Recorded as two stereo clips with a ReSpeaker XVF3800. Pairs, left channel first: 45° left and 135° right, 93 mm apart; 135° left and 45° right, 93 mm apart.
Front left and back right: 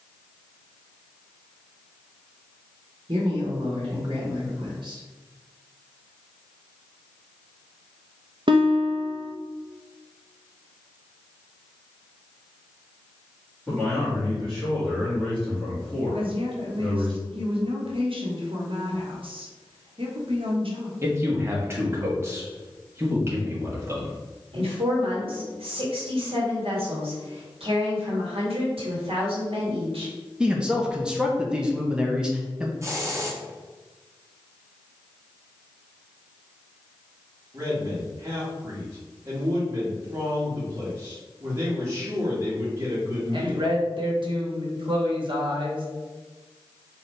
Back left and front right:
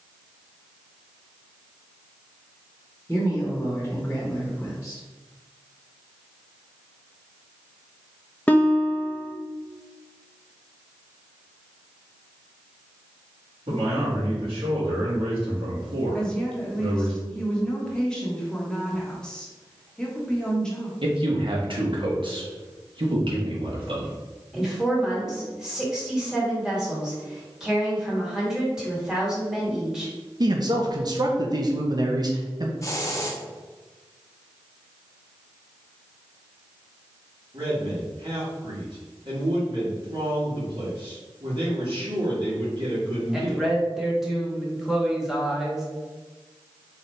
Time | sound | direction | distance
3.1 | a man speaking | 150° right | 1.2 m
8.5 | a guitar | 155° right | 0.6 m
13.7 | a man speaking | 40° right | 1.9 m
16.1 | a woman speaking | 145° right | 1.0 m
21.0 | a man speaking | 70° right | 1.2 m
24.5 | a woman speaking | 130° right | 1.6 m
30.4 | a man speaking | 60° right | 0.6 m
32.8 | a hiss | straight behind | 0.8 m
37.5 | a man speaking | 75° right | 1.4 m
43.3 | a woman speaking | 135° right | 1.0 m